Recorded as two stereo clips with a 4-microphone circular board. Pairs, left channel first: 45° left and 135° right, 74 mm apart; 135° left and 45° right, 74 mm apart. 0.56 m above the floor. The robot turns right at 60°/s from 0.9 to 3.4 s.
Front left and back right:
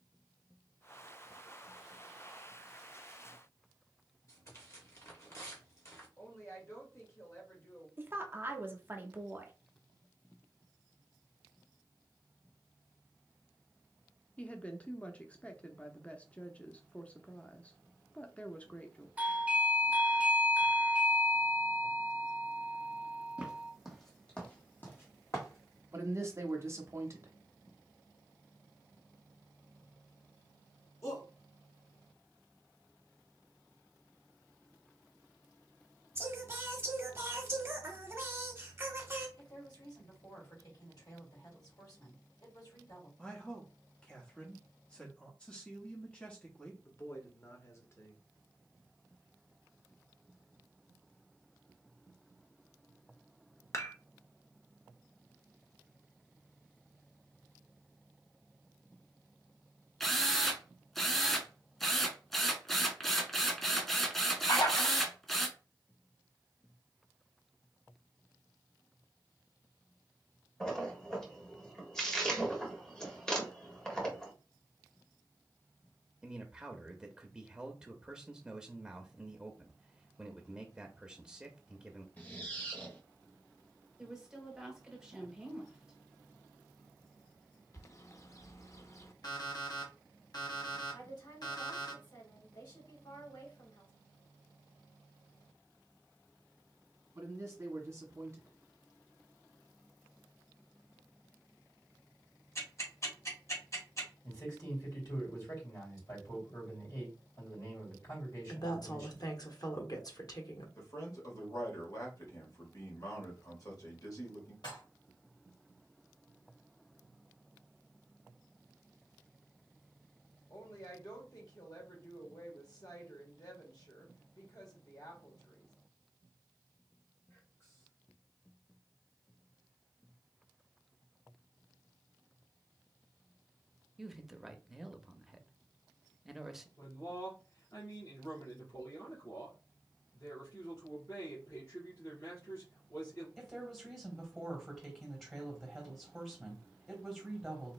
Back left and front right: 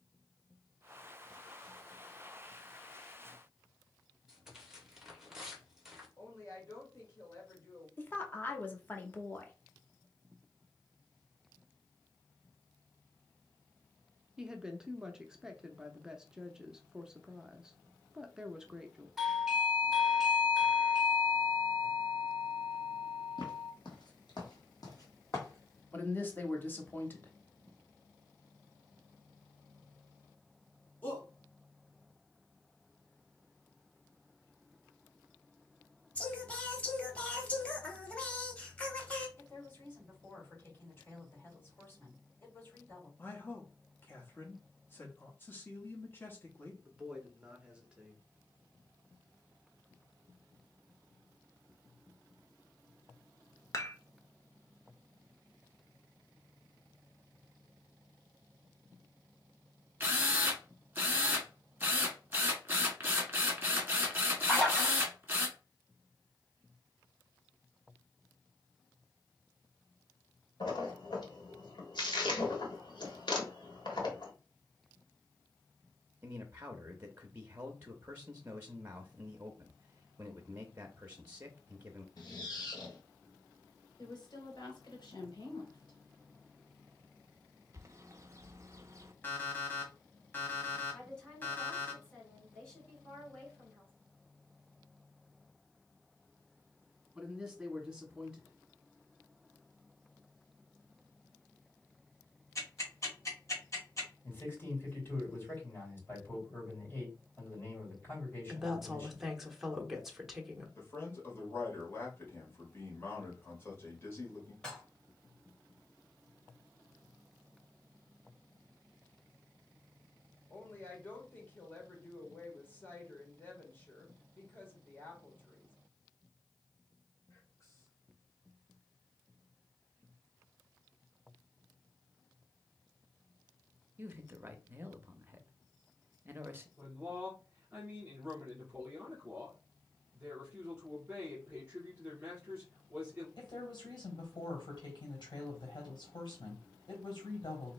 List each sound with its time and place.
4.3 s tearing paper: 35° left, 1.5 m
6.2 s a woman speaking: 95° left, 1.8 m
8.0 s a woman speaking: 175° right, 0.9 m
14.4 s a woman speaking: 20° left, 0.6 m
19.2 s a doorbell: 120° right, 1.0 m
23.4 s footsteps: 150° left, 1.7 m; by 25.8 s 85° left, 2 m
25.9 s a man speaking: 170° right, 0.9 m
31.0 s a shout: 75° left, 1.5 m
36.1 s singing: 165° right, 1.1 m
39.4 s a woman speaking: 75° left, 2.5 m
43.2 s a man speaking: 110° left, 1.0 m
46.8 s a man speaking: 25° left, 0.9 m
53.7 s dishes clattering: 95° left, 0.9 m
60.0 s a drill: 35° right, 1.3 m
64.5 s a splash: 55° left, 3 m
70.6 s a splash: 125° left, 1.3 m
76.2 s a man speaking: 65° right, 0.7 m
82.2 s a squeak: 115° left, 1.4 m
84.0 s a woman speaking: 145° left, 1.4 m
87.7 s a bird: straight ahead, 0.5 m
89.2 s an alarm clock: 70° left, 1.3 m
90.9 s a woman speaking: 60° left, 2 m
97.2 s a man speaking: 115° right, 1.4 m
102.5 s ticking: 90° left, 2.5 m
104.2 s a man speaking: 75° left, 3 m
108.5 s a woman speaking: 40° left, 1.2 m
110.8 s a man speaking: 80° left, 1.9 m
114.6 s dishes clattering: 55° left, 1.9 m
120.5 s a woman speaking: 75° left, 1.7 m
127.3 s whispering: 90° left, 2 m
134.0 s a man speaking: 55° right, 0.7 m
136.8 s a man speaking: 20° left, 2 m
143.4 s a woman speaking: 135° left, 1.9 m